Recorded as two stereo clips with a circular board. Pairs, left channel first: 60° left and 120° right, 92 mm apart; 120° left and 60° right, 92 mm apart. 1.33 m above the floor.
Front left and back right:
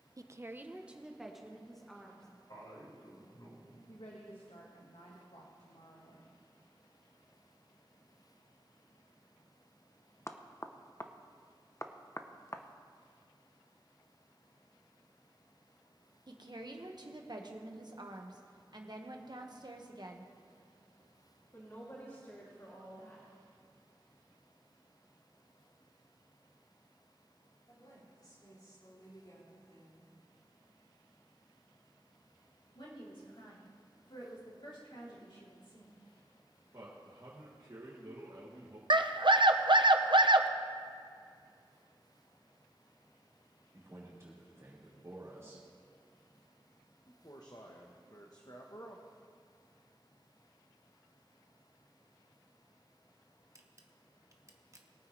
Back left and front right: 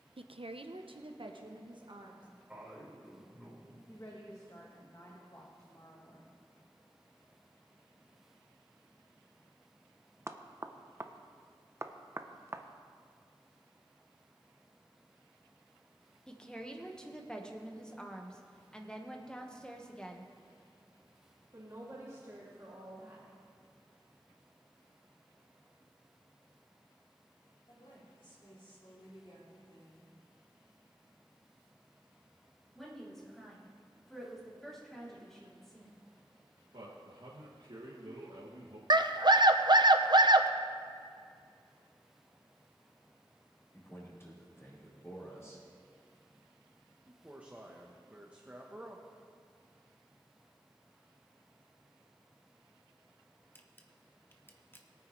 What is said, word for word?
He carried her to the bedroom in his arms. I don't know. Be ready to start at nine o'clock tomorrow morning. He carried her to the bedroom in his arms and then went downstairs again. But nobody stirred for all that. At length, the space slowly began to clear. Wendy was crying, for it was the first tragedy she had seen. But hadn't carried little Elvie home. He pointed to the thing before us. Of course I had declared strap her up.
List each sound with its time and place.
0.2 s a woman speaking: 70° right, 0.5 m; by 2.3 s 25° right, 1.5 m
2.5 s a man speaking: 25° left, 4.5 m
3.9 s a woman speaking: 70° left, 1.4 m
10.3 s knocking: straight ahead, 0.6 m
16.3 s a woman speaking: 160° right, 1.3 m
21.5 s a woman speaking: straight ahead, 2.5 m
27.7 s a woman speaking: 100° left, 5 m
32.8 s a woman speaking: 35° left, 3 m
36.7 s a man speaking: 75° right, 2.0 m
38.9 s a scream: 95° right, 0.8 m
43.7 s a man speaking: straight behind, 4 m
47.1 s a man speaking: 15° left, 1.0 m
53.5 s a camera shutter: 175° right, 0.9 m